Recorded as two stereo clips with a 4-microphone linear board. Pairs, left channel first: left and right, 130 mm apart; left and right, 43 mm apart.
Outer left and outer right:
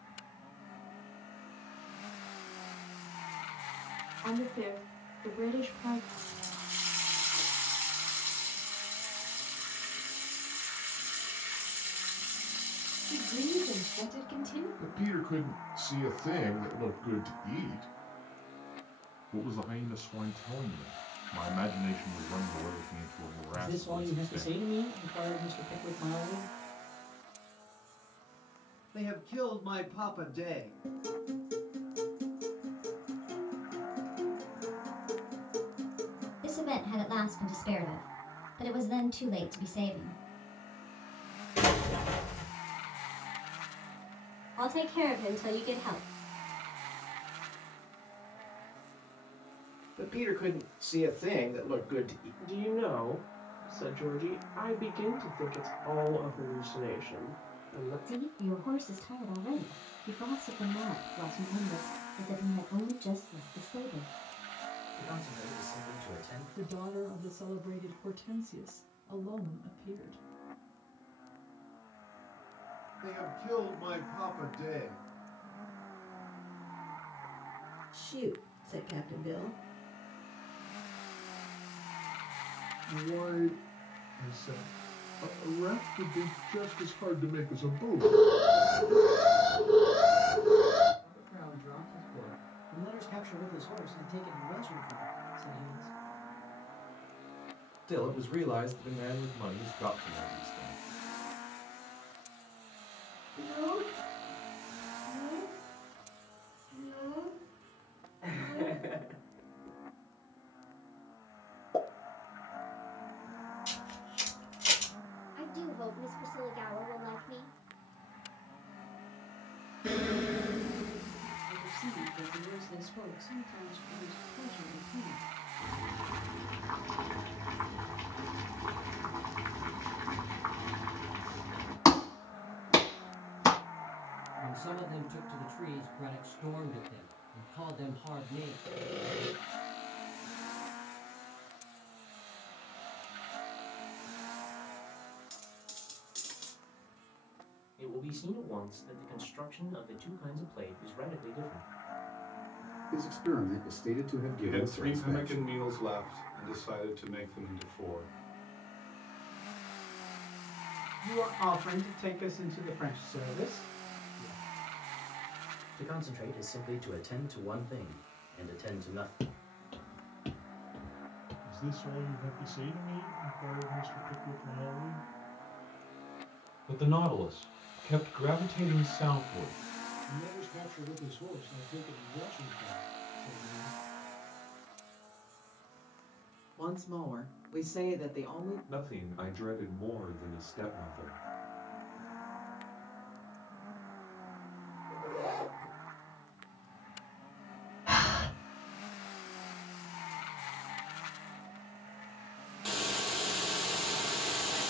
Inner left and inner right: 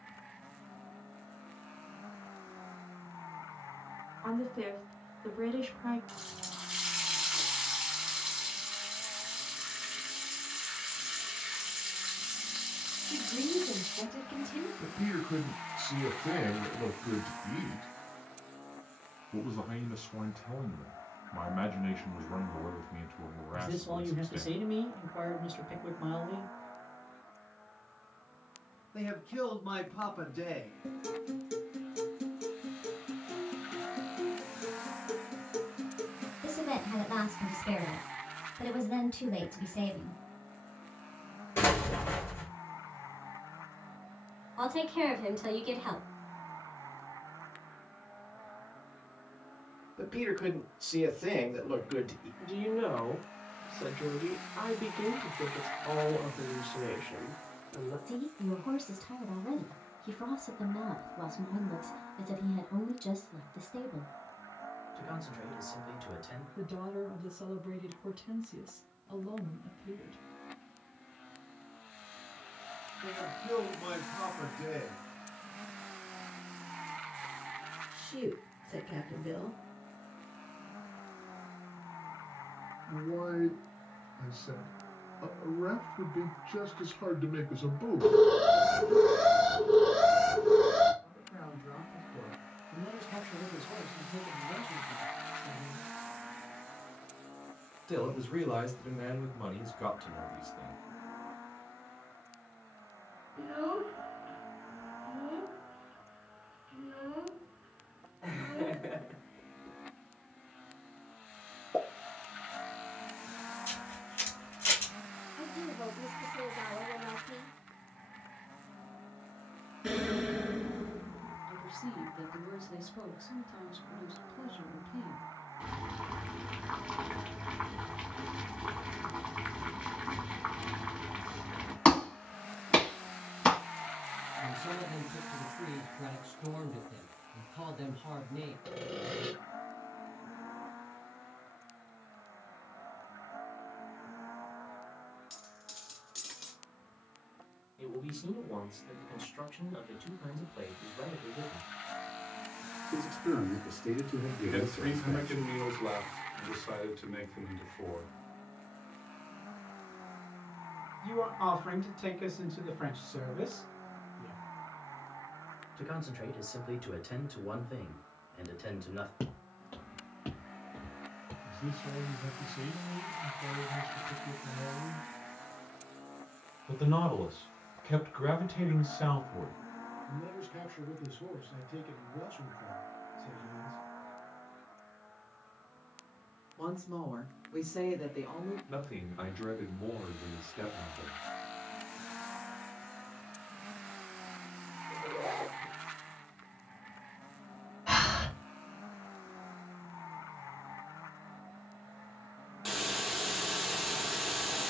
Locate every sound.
4.2 s a woman speaking: 15° right (ahead or behind), 1.0 m
6.1 s a running tap: 15° right (ahead or behind), 0.7 m
13.0 s a woman speaking: 35° left (ahead or behind), 1.6 m
14.8 s a man speaking: 35° left (ahead or behind), 2.5 m
19.3 s a man speaking: 15° left (ahead or behind), 1.2 m
23.5 s a man speaking: 20° right (ahead or behind), 1.4 m
28.9 s a man speaking: 40° left (ahead or behind), 1.9 m
30.8 s a guitar: 15° right (ahead or behind), 1.1 m
36.4 s a woman speaking: 35° left (ahead or behind), 2 m
41.6 s an explosion: 70° left (ahead or behind), 1.2 m
44.6 s a woman speaking: 25° right (ahead or behind), 1.2 m
50.0 s a man speaking: 10° left (ahead or behind), 1.9 m
52.4 s a woman speaking: 25° left (ahead or behind), 1.9 m
58.1 s a woman speaking: 15° left (ahead or behind), 1.4 m
65.0 s a man speaking: 15° left (ahead or behind), 2 m
66.5 s a woman speaking: 20° right (ahead or behind), 1.2 m
73.0 s a man speaking: 25° left (ahead or behind), 1.9 m
77.9 s a woman speaking: 25° right (ahead or behind), 1.1 m
82.9 s a man speaking: 35° left (ahead or behind), 1.7 m
88.0 s an alarm: centre (ahead or behind), 1.2 m
91.0 s a man speaking: 45° left (ahead or behind), 1.4 m
92.7 s a man speaking: 25° left (ahead or behind), 1.1 m
97.9 s a man speaking: 10° left (ahead or behind), 1.0 m
103.4 s a child speaking: 25° right (ahead or behind), 1.1 m
108.2 s laughter: 5° left (ahead or behind), 1.9 m
111.7 s a pop: 30° left (ahead or behind), 1.4 m
113.7 s a camera shutter: 65° left (ahead or behind), 1.3 m
115.3 s a woman speaking: 15° right (ahead or behind), 1.5 m
119.8 s an explosion: 10° right (ahead or behind), 1.3 m
121.5 s a woman speaking: 30° left (ahead or behind), 1.8 m
125.6 s boiling: 25° right (ahead or behind), 0.7 m
131.8 s a clap: 25° left (ahead or behind), 1.2 m
134.4 s a man speaking: 15° right (ahead or behind), 1.2 m
138.6 s sawing: 10° right (ahead or behind), 1.4 m
145.3 s a dropped coin: 5° left (ahead or behind), 1.2 m
147.8 s a man speaking: 10° left (ahead or behind), 2.0 m
152.9 s a man speaking: centre (ahead or behind), 1.9 m
154.4 s a man speaking: 5° left (ahead or behind), 2 m
161.0 s a man speaking: 15° left (ahead or behind), 1.7 m
165.8 s a man speaking: 25° left (ahead or behind), 1.9 m
169.2 s footsteps: 70° left (ahead or behind), 0.6 m; by 171.3 s 60° left (ahead or behind), 1.7 m
171.4 s a man speaking: 35° left (ahead or behind), 2 m
176.7 s a man speaking: 45° left (ahead or behind), 2 m
180.1 s a man speaking: 50° left (ahead or behind), 1.8 m
186.6 s a woman speaking: 15° left (ahead or behind), 1.3 m
188.7 s a man speaking: 30° left (ahead or behind), 1.6 m
194.9 s a zipper: 10° left (ahead or behind), 1.8 m
197.9 s breathing: 15° left (ahead or behind), 1.6 m
202.7 s a hiss: centre (ahead or behind), 0.9 m